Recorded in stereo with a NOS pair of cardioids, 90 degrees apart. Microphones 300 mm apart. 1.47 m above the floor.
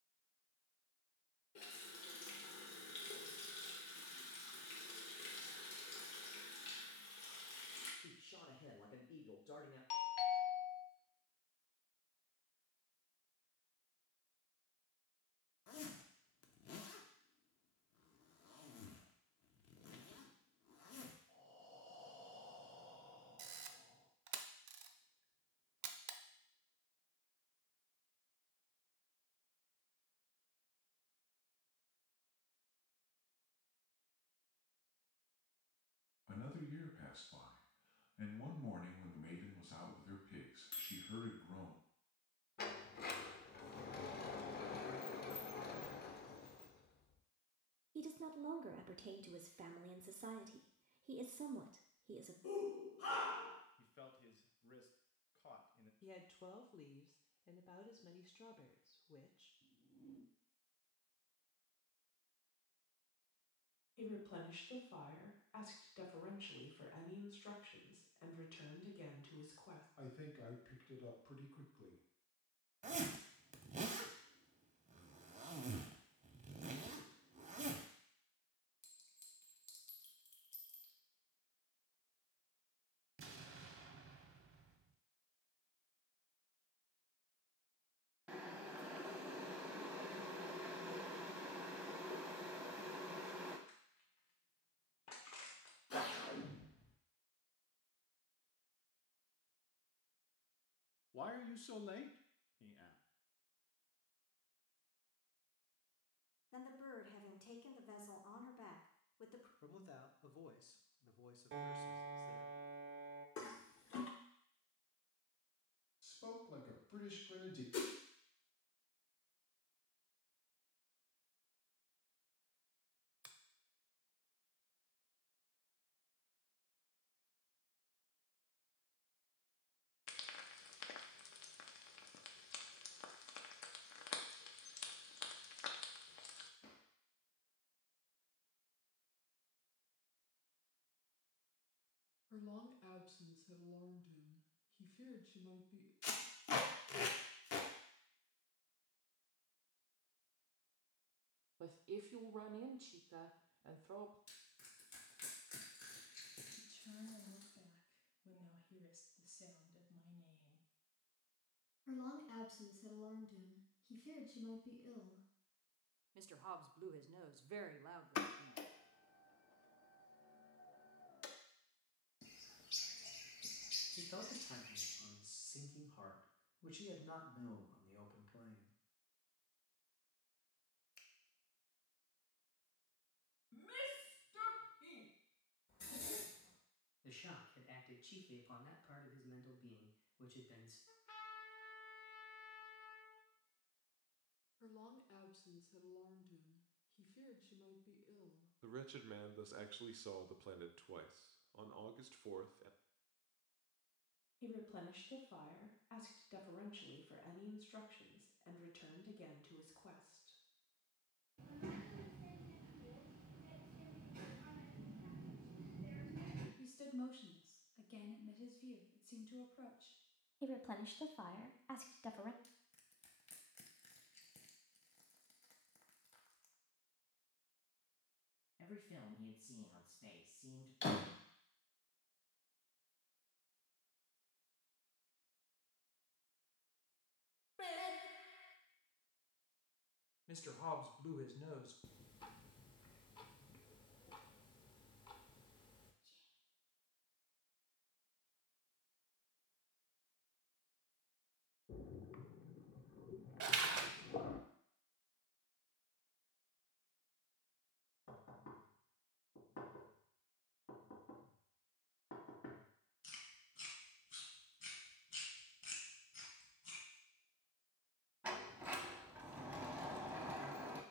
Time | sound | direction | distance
1.6 | a running tap | 60° left | 1.3 m
8.0 | a man speaking | 50° left | 0.9 m
9.9 | a doorbell | 50° left | 0.9 m
15.7 | a zipper | 55° left | 0.8 m
21.3 | breathing | 55° left | 2 m
23.4 | a camera shutter | 65° right | 0.6 m
36.3 | a man speaking | 65° left | 2 m
40.7 | a microwave | 40° left | 1.3 m
42.6 | a sliding door | 35° left | 0.6 m
48.0 | a woman speaking | 30° right | 0.5 m
52.4 | a shout | 50° left | 1.2 m
53.8 | a man speaking | 35° left | 0.9 m
56.0 | a woman speaking | 25° left | 0.6 m
59.6 | a whoosh | 20° left | 0.8 m
64.0 | a woman speaking | 65° left | 1.9 m
70.0 | a man speaking | 60° left | 2 m
72.8 | a zipper | 25° right | 0.6 m
78.8 | a clink | 40° left | 1.2 m
83.2 | an explosion | 45° right | 0.7 m
88.3 | boiling | 5° right | 0.7 m
93.7 | crushing | 65° left | 1.2 m
95.9 | a whoosh | 50° left | 1.8 m
101.1 | a man speaking | 45° left | 0.6 m
106.5 | a woman speaking | 65° left | 1.1 m
109.6 | a man speaking | 55° left | 0.8 m
111.5 | a piano | 40° right | 0.6 m
113.4 | a toilet flushing | 50° left | 0.8 m
116.0 | a man speaking | 65° left | 2 m
117.7 | a whoosh | 55° left | 1.1 m
123.2 | a finger snap | 5° right | 0.6 m
130.1 | frying | 65° left | 0.6 m
136.6 | a drawer | 60° left | 1.7 m
142.3 | a woman speaking | 55° left | 1.3 m
146.0 | tape being pulled | 55° left | 0.9 m
151.6 | a woman speaking | 60° right | 0.5 m
154.3 | crushing | 70° left | 1.7 m
156.5 | a woman speaking | 60° left | 1.7 m
161.9 | a woman speaking | 60° left | 2 m
166.2 | a woman speaking | 65° right | 0.5 m
168.2 | a pop | 55° left | 0.6 m
172.2 | a bird | 40° left | 1.0 m
174.0 | a man speaking | 65° left | 1.7 m
181.0 | a finger snap | 30° left | 0.8 m
183.5 | a shout | 55° left | 1.9 m
185.7 | a zipper | 70° left | 1.7 m
187.0 | a man speaking | 60° left | 1.7 m
190.9 | a trumpet | 65° left | 1.5 m
194.6 | a woman speaking | 55° left | 1.0 m
198.6 | a man speaking | 60° right | 0.5 m
204.4 | a woman speaking | 60° left | 1.7 m
211.4 | a child speaking | 35° right | 0.7 m
216.6 | a woman speaking | 60° left | 1.6 m
220.4 | a woman speaking | 5° left | 0.7 m
222.4 | crushing | 25° left | 0.8 m
228.6 | a man speaking | 50° left | 1.5 m
230.8 | a door slam | 40° left | 1.1 m
237.6 | singing | 20° left | 0.7 m
240.3 | a woman speaking | 45° left | 0.9 m
241.8 | ticking | 15° left | 0.5 m
246.0 | whispering | 70° left | 1.8 m
251.7 | a splash | 35° left | 0.6 m
253.4 | a splash | 50° right | 0.7 m
258.1 | knocking | 55° left | 1.9 m
263.0 | chewing | 40° left | 1.3 m
268.2 | a sliding door | 5° right | 0.7 m